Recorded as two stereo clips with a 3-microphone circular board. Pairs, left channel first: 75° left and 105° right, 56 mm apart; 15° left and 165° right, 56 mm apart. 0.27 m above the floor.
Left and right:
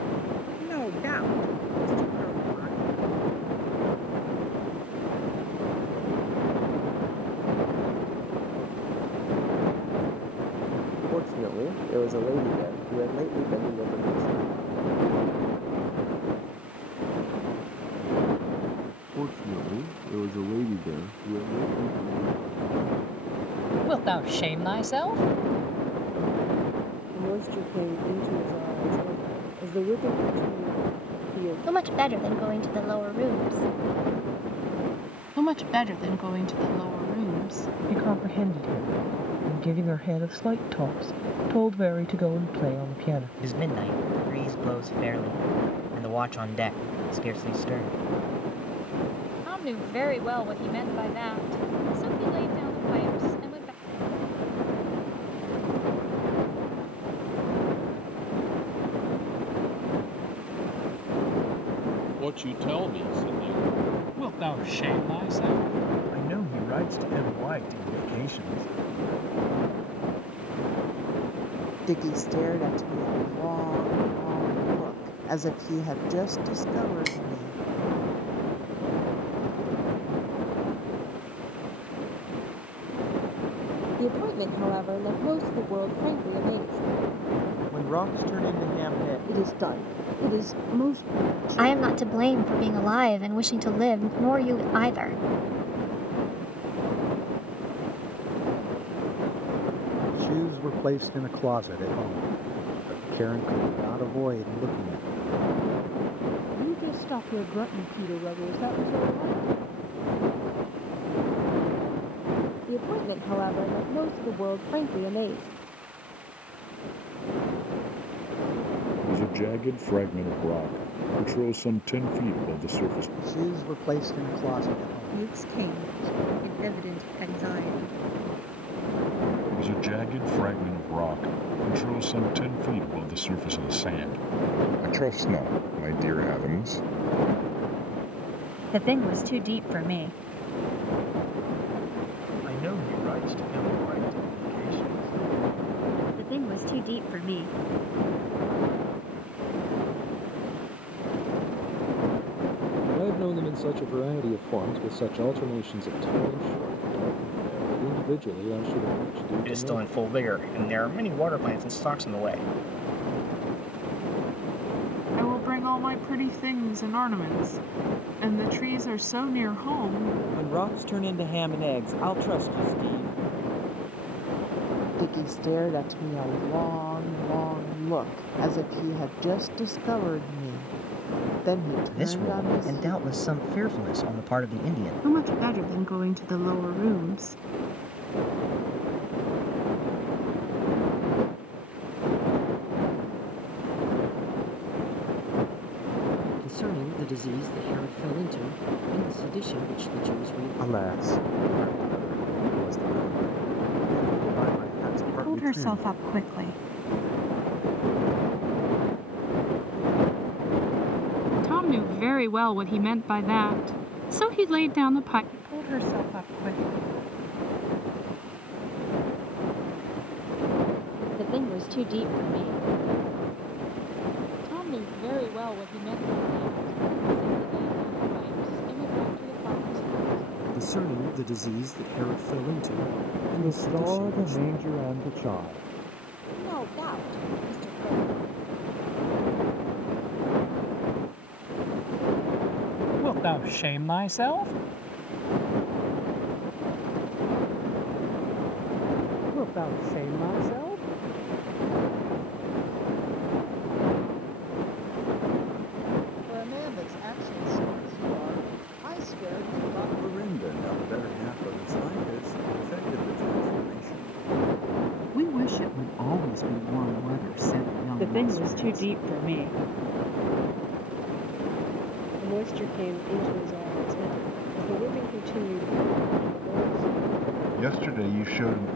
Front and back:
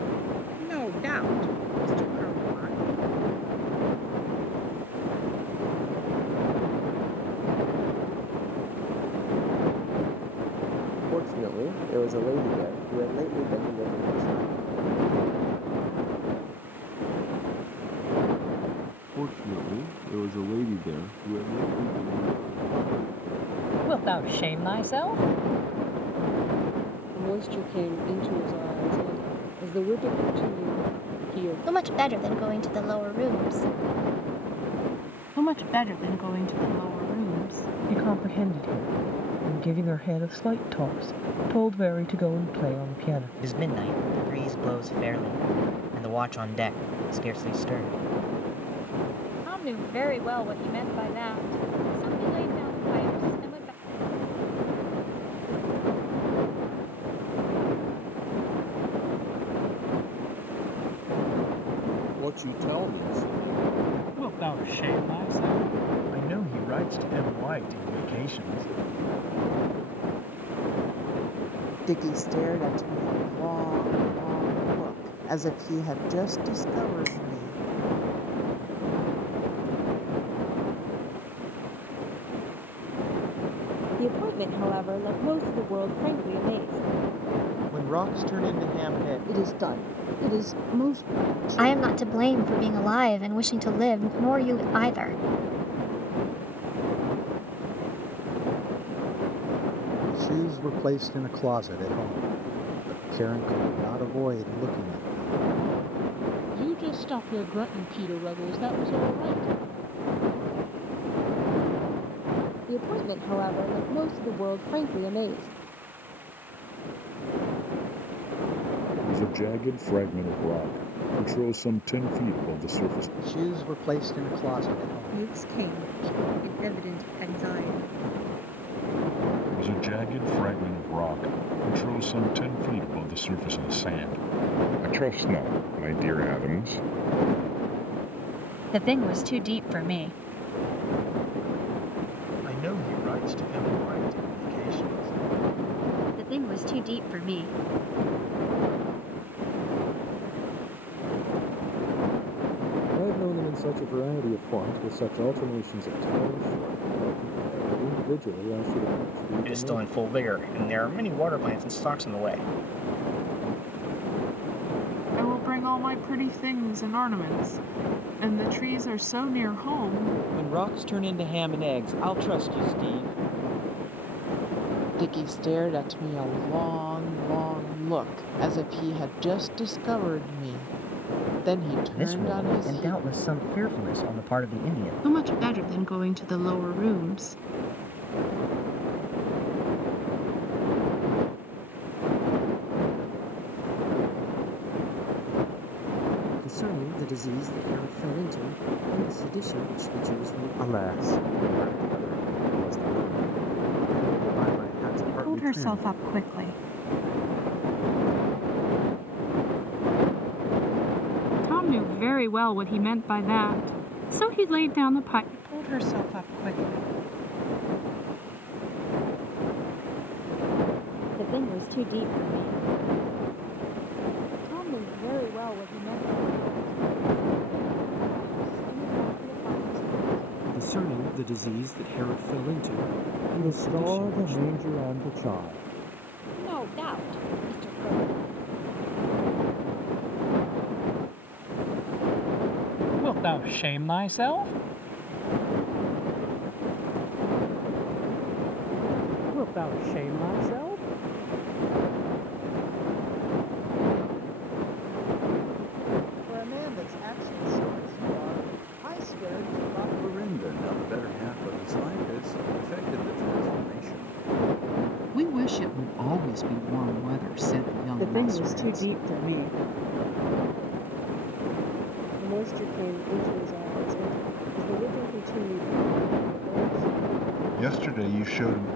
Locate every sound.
0.6 s a woman speaking: 115° left; by 2.8 s 105° left
11.1 s a man speaking: 140° right
19.2 s a man speaking: 90° right
23.9 s a man speaking: 15° right
27.1 s a woman speaking: 60° right
31.7 s a woman speaking: 95° right
35.4 s a woman speaking: 25° right
37.9 s a woman speaking: 40° right
43.4 s a man speaking: 70° left
49.5 s a woman speaking: 15° right
62.2 s a man speaking: straight behind
64.2 s a man speaking: 20° right
66.1 s a man speaking: 60° left
71.9 s a woman speaking: 45° left
77.0 s a finger snap: 165° left
84.0 s a woman speaking: 115° right
87.7 s a man speaking: 130° left
89.3 s a woman speaking: 140° right
91.6 s a woman speaking: 50° right
100.1 s a man speaking: 150° right
106.5 s a woman speaking: 115° left
112.7 s a woman speaking: 35° left
119.0 s a man speaking: 35° left
123.2 s a man speaking: 90° left
125.1 s a woman speaking: 135° right
129.5 s a man speaking: 40° right
134.8 s a man speaking: 110° right
138.7 s a woman speaking: 95° right
142.4 s a man speaking: 110° right
146.2 s a woman speaking: 125° left
152.9 s a man speaking: 5° right
159.4 s a man speaking: 45° left
165.2 s a woman speaking: 135° right
170.3 s a man speaking: 125° left
175.0 s a woman speaking: 110° left
181.9 s a man speaking: 5° right
185.0 s a woman speaking: 75° right
196.4 s a man speaking: 10° left
200.6 s a man speaking: 55° left
205.1 s a woman speaking: 135° right
211.4 s a woman speaking: 35° right
215.3 s a woman speaking: 75° right
221.2 s a woman speaking: 35° right
224.4 s a woman speaking: 15° right
230.6 s a man speaking: 60° left
233.4 s a man speaking: 145° right
236.4 s a woman speaking: 85° left
243.0 s a man speaking: 65° left
249.3 s a man speaking: 105° left
256.3 s a woman speaking: 130° right
260.0 s a man speaking: 120° left
265.1 s a woman speaking: 105° left
268.0 s a woman speaking: 155° right
272.2 s a woman speaking: 175° left
277.6 s a man speaking: 60° right